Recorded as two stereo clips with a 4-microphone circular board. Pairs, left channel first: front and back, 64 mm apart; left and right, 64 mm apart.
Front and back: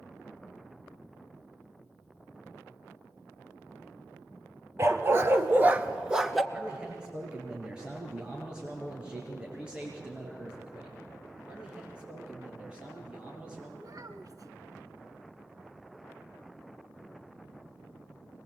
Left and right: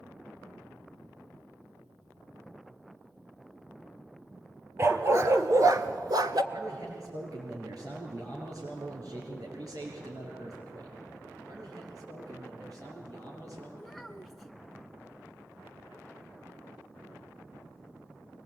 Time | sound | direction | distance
4.8 | a dog barking | 135° right | 1.5 m
6.5 | a man speaking | 105° right | 4.5 m
11.5 | a man speaking | 110° right | 7.5 m
13.8 | a child speaking | straight behind | 1.6 m